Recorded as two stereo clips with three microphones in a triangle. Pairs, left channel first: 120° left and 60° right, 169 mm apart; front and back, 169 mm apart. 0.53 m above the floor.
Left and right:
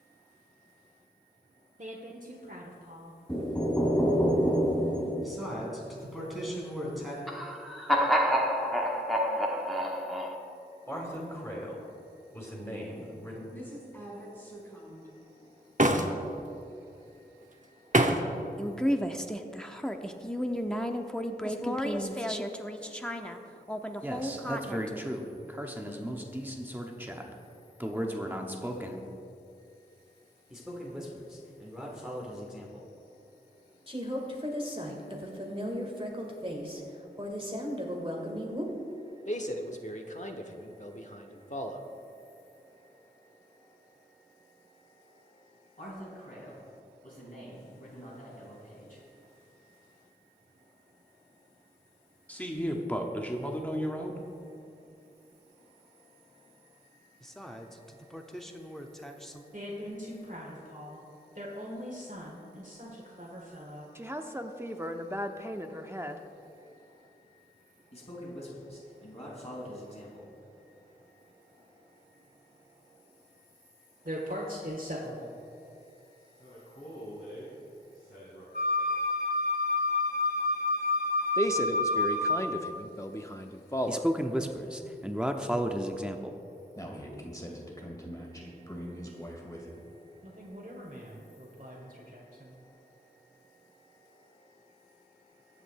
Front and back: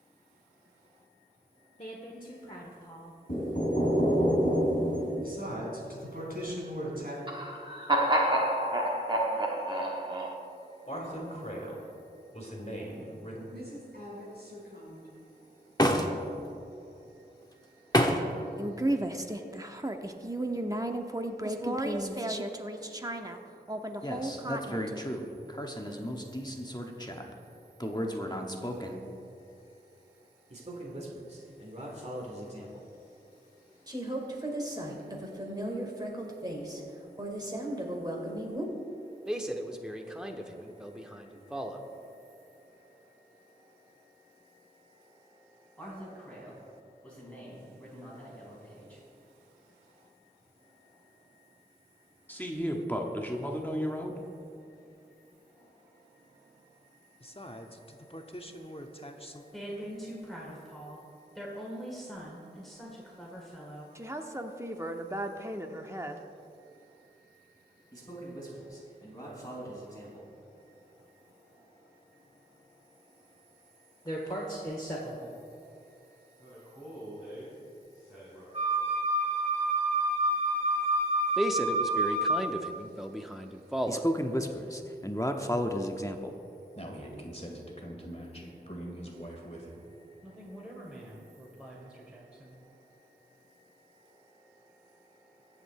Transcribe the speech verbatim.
They had been too proud of Paul. Besides, to the partition were attached. Arthur Crail was the name written. Missus Abbott succumbed. It would grieve us to the heart if you and your nine and forty brave His glorious failure to reach China opened a yes, whole continent. Yes, that's very true. Carson is a most decent sort of chap. The words were not spoken. He spoke in whispers, and Rod followed his example. She hoped for the sight of a familiar freckled face, or the sound of a welcoming whoop. They said it was very kind of him to go behind and follow. Arthur Crail was the name written on that yellow page. See here, Bub, does your mother know you're out? Besides, to the partition were attached some... They had been too proud of Paul, their only son, and such a clever fellow. She has some fever and a bad pain in her head. He spoke in whispers, and Rod followed his example. Their parts inseparable. What a cool old day, said Rod. They said it was very kind of him and fell behind and followed. He spoke in whispers, and Rod followed his example. Now he had consented to come to Manchee, bringing his wife with him. Nothing whatever, ma'am, replied Mister Jackson.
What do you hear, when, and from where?
1.8 s a woman speaking: 35° right, 1.2 m; by 3.2 s 75° right, 1.4 m
3.3 s knocking: 40° left, 3 m
5.2 s a man speaking: 150° right, 4 m
7.3 s laughter: 150° right, 1.2 m
10.9 s a man speaking: 45° left, 3 m
13.5 s a woman speaking: 160° right, 4.5 m
15.8 s a door slam: 55° right, 0.9 m
18.6 s a woman speaking: 160° right, 0.7 m
21.4 s a woman speaking: 165° right, 0.8 m
24.0 s a man speaking: straight ahead, 1.1 m
30.5 s a man speaking: 145° right, 1.9 m
33.9 s a woman speaking: 115° right, 1.8 m
39.3 s a man speaking: 95° left, 1.0 m
45.8 s a man speaking: 80° left, 4.5 m
52.3 s a woman speaking: 60° left, 1.1 m
57.2 s a man speaking: 35° left, 0.9 m
59.5 s a woman speaking: 90° right, 2.0 m
64.0 s a woman speaking: 125° right, 0.8 m
67.9 s a man speaking: 70° left, 3.5 m
74.0 s a man speaking: 60° right, 1.4 m
76.4 s a man speaking: 100° left, 4 m
78.5 s a flute: 120° left, 5 m
81.4 s a man speaking: 95° left, 0.6 m
83.9 s a man speaking: 15° left, 0.7 m
86.8 s a man speaking: 50° left, 2 m
90.2 s a man speaking: 95° right, 1.8 m